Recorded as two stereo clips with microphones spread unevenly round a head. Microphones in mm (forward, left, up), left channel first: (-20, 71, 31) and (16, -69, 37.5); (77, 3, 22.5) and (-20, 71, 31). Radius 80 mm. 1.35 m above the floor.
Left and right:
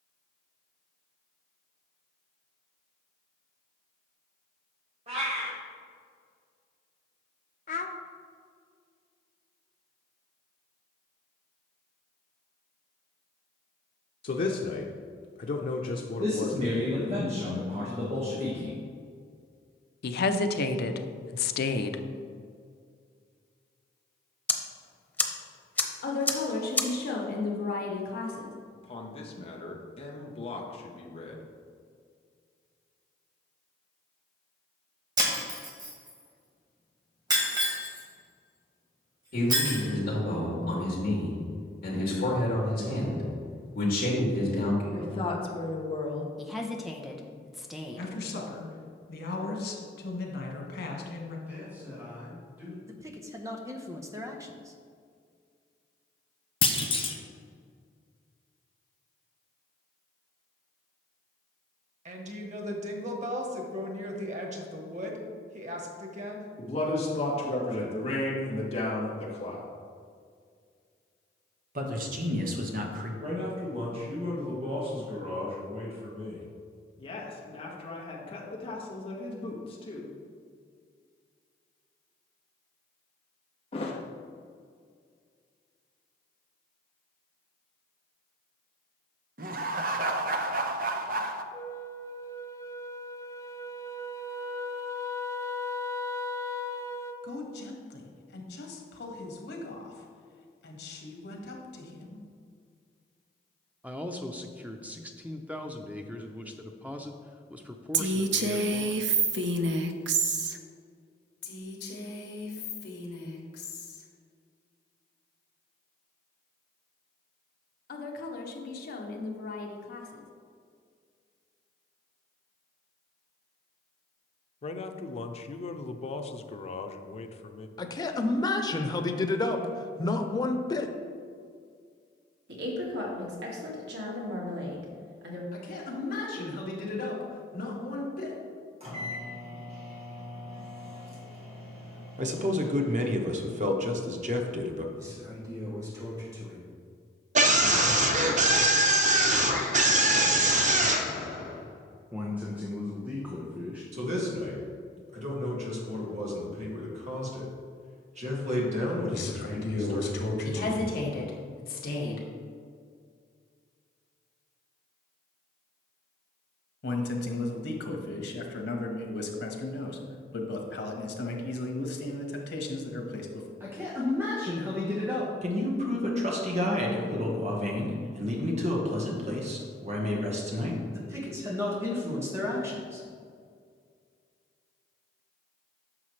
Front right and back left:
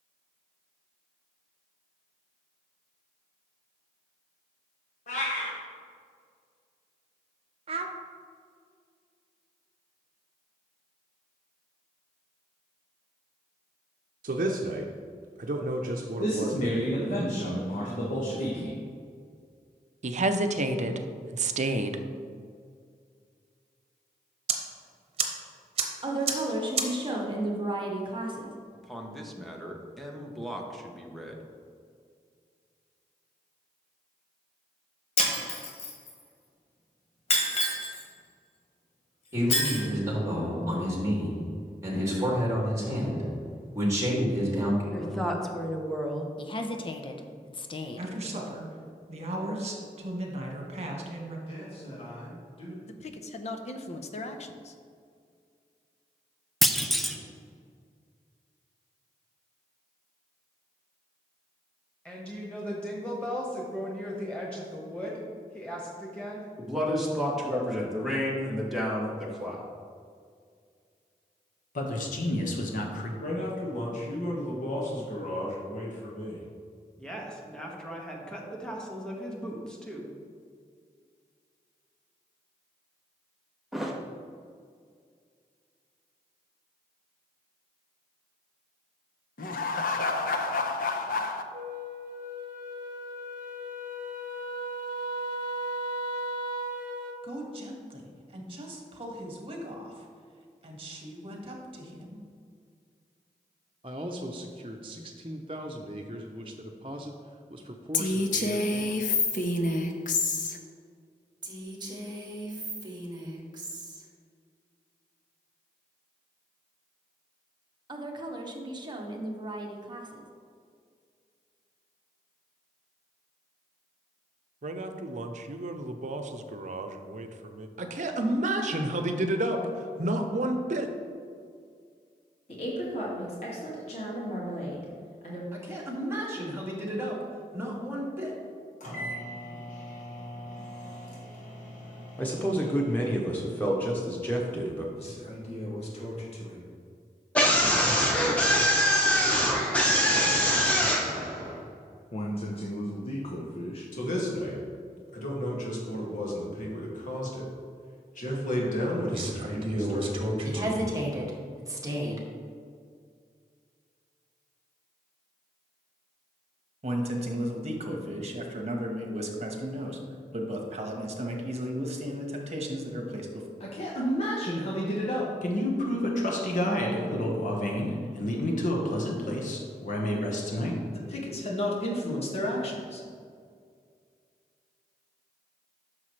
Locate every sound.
5.1 s a cat meowing: 30° right, 1.9 m
7.7 s a child speaking: 135° left, 0.6 m
14.2 s a man speaking: 135° left, 0.6 m
16.2 s a man speaking: 25° right, 1.6 m
20.0 s a woman speaking: 120° left, 0.6 m
24.5 s ticking: straight behind, 0.8 m
26.0 s a woman speaking: 95° left, 1.4 m
28.7 s a man speaking: 55° left, 1.0 m
35.2 s breaking glass: 20° right, 1.6 m
39.3 s a man speaking: 80° left, 3 m
44.9 s a woman speaking: 50° left, 1.3 m
46.4 s a woman speaking: 15° left, 0.7 m
48.0 s a man speaking: 115° left, 1.6 m
51.5 s a man speaking: 5° left, 3 m
52.8 s a man speaking: 5° right, 0.7 m
56.6 s a clunk: 50° left, 0.7 m
62.0 s a woman speaking: 120° right, 1.2 m
66.6 s a man speaking: 55° left, 2.5 m
71.8 s a man speaking: 45° right, 1.3 m
73.2 s a man speaking: 25° right, 1.6 m
77.0 s a woman speaking: 50° left, 1.7 m
83.7 s a thud: 60° left, 0.8 m
89.4 s laughter: 45° right, 0.7 m
91.5 s a flute: 175° left, 0.6 m
97.2 s a woman speaking: 105° left, 1.8 m
103.8 s a man speaking: 155° right, 0.5 m
107.9 s a woman speaking: 75° right, 0.6 m
111.4 s a woman speaking: 90° left, 2.0 m
117.9 s a woman speaking: 90° left, 1.3 m
124.6 s a man speaking: 145° left, 0.6 m
127.8 s a man speaking: 165° left, 0.7 m
132.5 s a woman speaking: 85° right, 1.9 m
135.5 s a man speaking: 75° left, 2 m
138.8 s a microwave: 25° right, 2 m
142.2 s a man speaking: 110° right, 1.0 m
144.9 s a man speaking: 5° right, 2.5 m
147.3 s a scream: 115° right, 0.8 m
152.1 s a man speaking: 5° left, 0.9 m
153.9 s a man speaking: 30° right, 2 m
159.1 s a man speaking: 100° left, 1.7 m
160.4 s a woman speaking: 85° left, 2 m
166.8 s a man speaking: 115° left, 1.3 m
173.6 s a man speaking: straight ahead, 1.2 m
175.4 s a man speaking: 30° right, 1.2 m
180.9 s a man speaking: 5° right, 1.8 m